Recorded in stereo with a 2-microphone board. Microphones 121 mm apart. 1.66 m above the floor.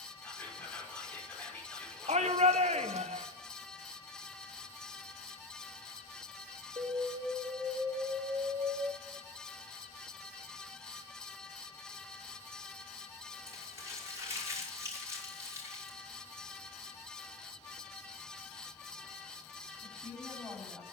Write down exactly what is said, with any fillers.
Are you ready?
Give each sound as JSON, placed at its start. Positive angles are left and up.
{"t": 0.2, "sound": "whispering", "side_deg": 15, "distance_m": 5.5}
{"t": 2.1, "sound": "a shout", "side_deg": -70, "distance_m": 1.3}
{"t": 6.8, "sound": "an alarm", "side_deg": -50, "distance_m": 3.5}
{"t": 13.5, "sound": "crumpling", "side_deg": -20, "distance_m": 5.5}
{"t": 19.8, "sound": "a woman speaking", "side_deg": 0, "distance_m": 9.0}